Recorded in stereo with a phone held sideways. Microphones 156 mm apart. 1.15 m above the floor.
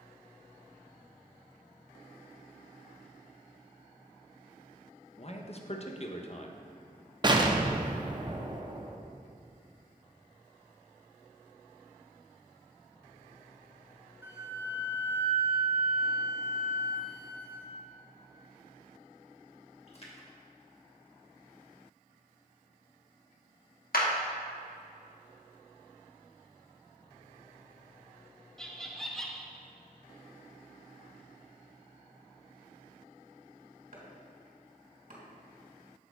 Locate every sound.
5.2 s a man speaking: 45° left (ahead or behind), 0.6 m
7.2 s an explosion: 30° right (ahead or behind), 0.5 m
14.2 s a flute: 15° right (ahead or behind), 1.1 m
19.9 s a splash: 40° left (ahead or behind), 1.2 m
23.9 s a clap: 70° left (ahead or behind), 1.0 m
28.6 s laughter: 5° left (ahead or behind), 0.8 m
33.9 s chopping: 60° right (ahead or behind), 1.9 m